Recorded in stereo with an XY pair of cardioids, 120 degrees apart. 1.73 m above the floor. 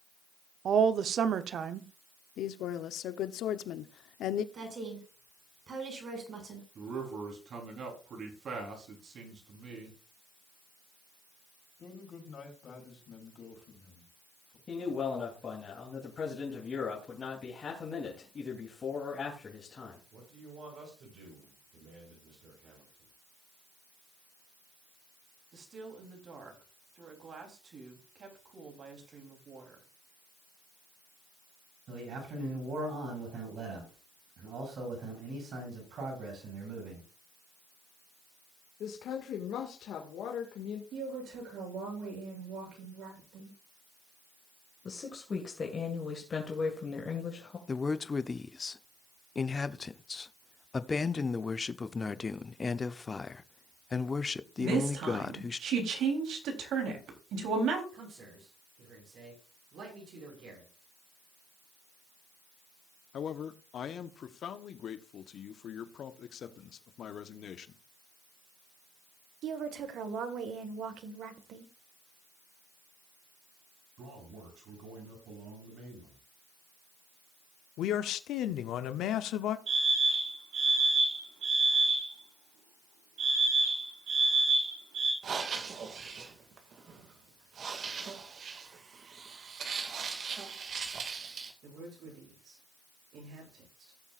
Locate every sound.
0.7 s a woman speaking: 50° right, 0.9 m
2.4 s a woman speaking: 65° left, 0.9 m
4.5 s a woman speaking: 40° right, 6 m
6.8 s a man speaking: 50° right, 4 m
11.8 s a man speaking: 50° left, 5.5 m
14.7 s a man speaking: 35° left, 3 m
20.1 s a man speaking: 60° right, 5.5 m
25.5 s a woman speaking: 45° right, 3.5 m
31.9 s a man speaking: 55° right, 7.5 m
38.8 s a woman speaking: 65° left, 1.9 m
40.9 s a woman speaking: 60° right, 8 m
44.9 s a woman speaking: 35° left, 2.0 m
47.7 s a man speaking: 25° left, 0.7 m
54.6 s a woman speaking: 65° right, 3.5 m
57.9 s a man speaking: 60° right, 5.5 m
63.1 s a man speaking: 55° left, 1.1 m
69.4 s a woman speaking: 65° right, 1.7 m
74.0 s a man speaking: 60° right, 9 m
77.8 s a man speaking: 70° left, 0.8 m
79.7 s a fire alarm: 65° right, 7.5 m
85.2 s breathing: 45° right, 2 m
91.6 s a man speaking: 70° right, 7 m